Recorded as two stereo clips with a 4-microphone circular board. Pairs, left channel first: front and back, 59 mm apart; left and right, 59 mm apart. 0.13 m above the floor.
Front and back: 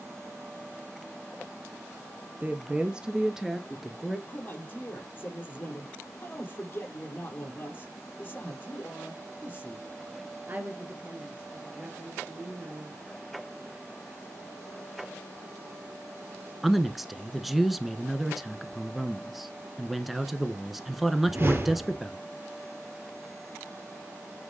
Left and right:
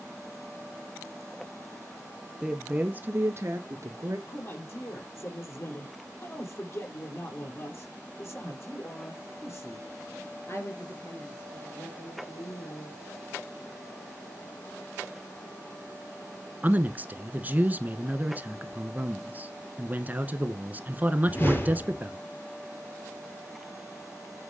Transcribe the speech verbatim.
They advanced to the attack with the correct... Oh, my dear, said Missus Linden. I don't forget you're not one of us. Besides, you are, let's see. I was a dependent. I had nothing to do now. On the next day, the Jews made another attack upon the Romans, and went out to the walls and fought a much more desperate battle.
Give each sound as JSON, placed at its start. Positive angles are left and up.
{"t": 2.4, "sound": "a woman speaking", "azimuth_deg": -165, "distance_m": 1.3}
{"t": 4.3, "sound": "a man speaking", "azimuth_deg": 55, "distance_m": 4.0}
{"t": 10.5, "sound": "a woman speaking", "azimuth_deg": 125, "distance_m": 2.0}
{"t": 16.6, "sound": "a man speaking", "azimuth_deg": -90, "distance_m": 1.1}
{"t": 21.2, "sound": "a whoosh", "azimuth_deg": 140, "distance_m": 3.5}